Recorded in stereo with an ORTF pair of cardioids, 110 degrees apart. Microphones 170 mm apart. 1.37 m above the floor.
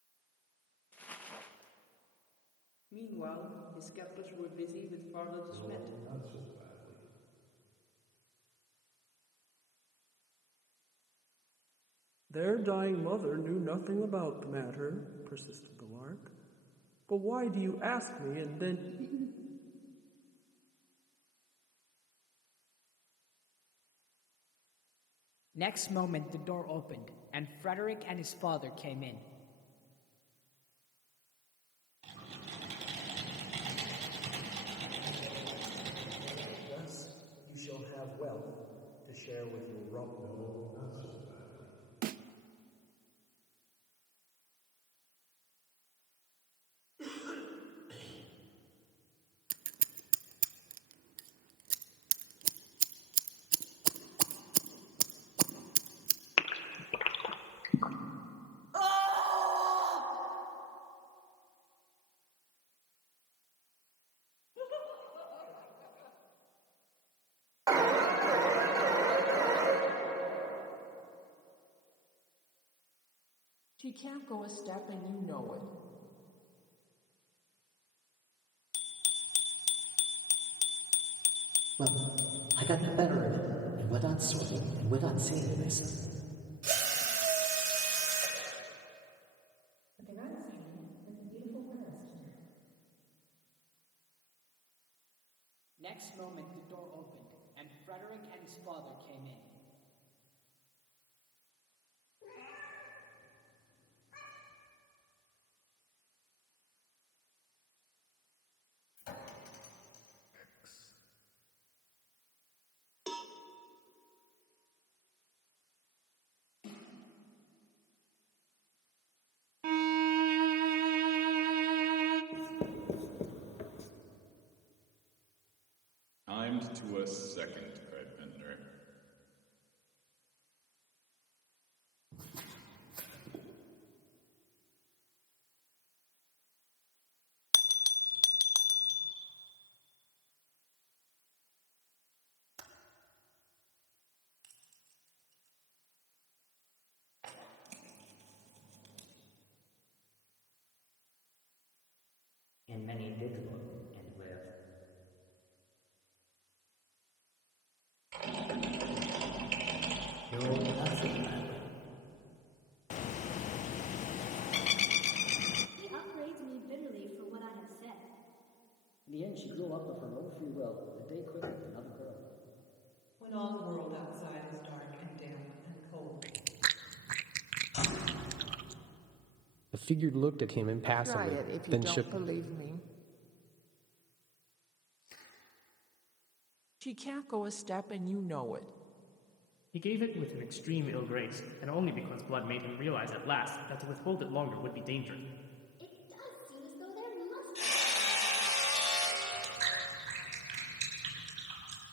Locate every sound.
0.9 s crumpling: 10° left, 1.2 m
2.9 s a woman speaking: 65° left, 3 m
5.5 s a man speaking: 50° right, 3.5 m
12.3 s a woman speaking: 15° right, 1.4 m
18.9 s a giggle: 50° right, 1.9 m
25.6 s a man speaking: 60° left, 0.9 m
32.0 s typing on a keyboard: 45° right, 8.5 m
36.7 s a man speaking: 20° left, 5 m
40.2 s a man speaking: 25° left, 5.5 m
42.0 s a snare drum: 55° right, 0.6 m
47.0 s a cough: 5° right, 5.5 m
49.5 s scissors: 55° right, 0.6 m
56.4 s a gasp: 35° left, 1.0 m
58.7 s a scream: 35° right, 2.5 m
64.6 s laughter: 60° left, 2.5 m
67.7 s an alarm: 20° right, 5 m
73.8 s a woman speaking: 25° left, 2.5 m
78.7 s a bicycle bell: 45° left, 2.5 m
81.8 s a man speaking: 30° right, 4.5 m
86.6 s a drill: 50° right, 5 m
90.0 s a woman speaking: 50° right, 7 m
95.8 s a man speaking: 30° right, 3 m
102.2 s a cat meowing: 65° left, 6 m
109.0 s a clink: 70° left, 4 m
110.3 s whispering: 60° left, 1.4 m
113.1 s a cowbell: straight ahead, 1.9 m
116.6 s a snare drum: 55° left, 9 m
119.6 s a violin: 60° right, 0.8 m
122.3 s writing: 40° left, 1.8 m
126.3 s a man speaking: 65° right, 2.5 m
132.1 s footsteps: 30° right, 5 m
137.5 s a bell: 20° left, 0.7 m
142.6 s typing on a keyboard: 35° right, 2.5 m
144.4 s keys jangling: 55° right, 5 m
147.7 s a bird: 40° right, 4 m
152.7 s a man speaking: 40° left, 4.5 m
158.1 s typing on a keyboard: 55° right, 4.5 m
160.3 s a man speaking: 15° left, 4.5 m
162.9 s a bird: 50° left, 0.6 m
165.8 s a woman speaking: 35° right, 3 m
169.1 s a man speaking: 35° left, 2.5 m
171.4 s a piano: 20° left, 0.7 m
173.2 s a woman speaking: 40° left, 6 m
176.2 s chewing: 55° right, 0.5 m
177.7 s a door slam: 40° left, 5.5 m
179.7 s a man speaking: 30° right, 0.7 m
181.1 s a woman speaking: 25° right, 0.7 m
185.0 s crushing: 55° left, 6.5 m
186.8 s a woman speaking: straight ahead, 0.7 m
189.7 s a man speaking: 65° left, 1.2 m
195.8 s a woman speaking: 25° left, 5.5 m
197.6 s hammering: 40° left, 8 m
199.2 s chewing: 45° right, 6.5 m